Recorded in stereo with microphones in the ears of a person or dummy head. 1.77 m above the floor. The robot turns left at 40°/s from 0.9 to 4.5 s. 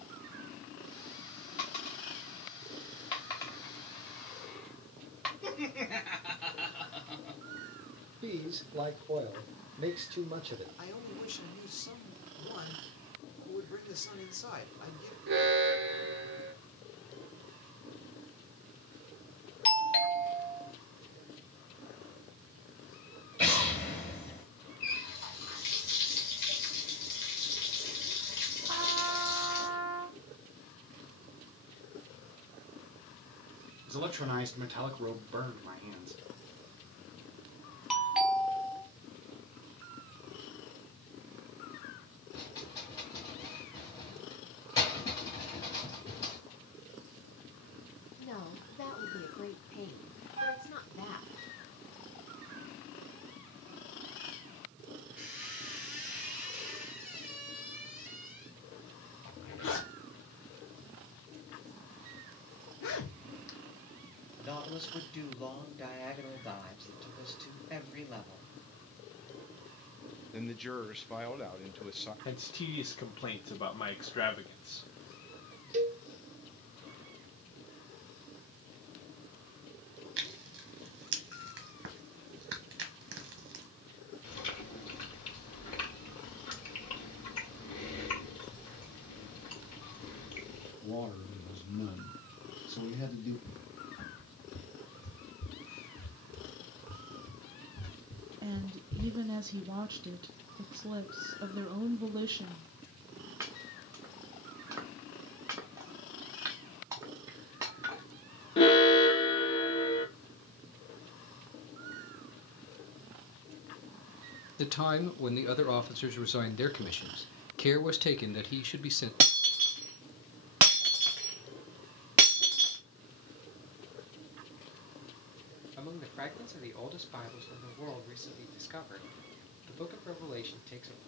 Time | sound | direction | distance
1.6 | a dropped coin | 25° left (ahead or behind) | 1.2 m
5.4 | laughter | 5° left (ahead or behind) | 1.7 m
8.2 | a man speaking | 35° right (ahead or behind) | 0.8 m
10.8 | a man speaking | 90° left | 1.2 m
15.3 | an alarm | 55° right (ahead or behind) | 0.7 m
19.6 | a doorbell | 35° left (ahead or behind) | 2.5 m
23.4 | an explosion | 5° left (ahead or behind) | 2 m
24.8 | a running tap | 50° left (ahead or behind) | 1.7 m
28.7 | a trumpet | 25° right (ahead or behind) | 1.0 m
33.9 | a man speaking | 30° right (ahead or behind) | 1.1 m
37.9 | a doorbell | 5° right (ahead or behind) | 0.9 m
42.3 | a rattle | 25° left (ahead or behind) | 2 m
48.2 | a woman speaking | 45° left (ahead or behind) | 0.6 m
50.4 | a flute | 35° right (ahead or behind) | 1.0 m
55.2 | a squeak | 10° right (ahead or behind) | 1.4 m
59.2 | a zipper | 65° left (ahead or behind) | 0.9 m
64.4 | a man speaking | 5° left (ahead or behind) | 2 m
70.3 | a man speaking | centre (ahead or behind) | 0.6 m
72.2 | a man speaking | 25° left (ahead or behind) | 0.9 m
75.7 | a cowbell | 40° right (ahead or behind) | 0.7 m
80.2 | tearing paper | 55° right (ahead or behind) | 1.0 m
84.2 | chewing | 30° left (ahead or behind) | 2.5 m
90.8 | a man speaking | 20° left (ahead or behind) | 2 m
93.5 | a cupboard door | 35° left (ahead or behind) | 1.8 m
98.4 | a woman speaking | 25° right (ahead or behind) | 0.5 m
103.4 | chopping | 20° right (ahead or behind) | 0.8 m
108.6 | an alarm | 30° left (ahead or behind) | 0.9 m
114.6 | a man speaking | 80° left | 0.8 m
119.2 | breaking glass | 15° right (ahead or behind) | 0.9 m
125.8 | a man speaking | 10° left (ahead or behind) | 1.4 m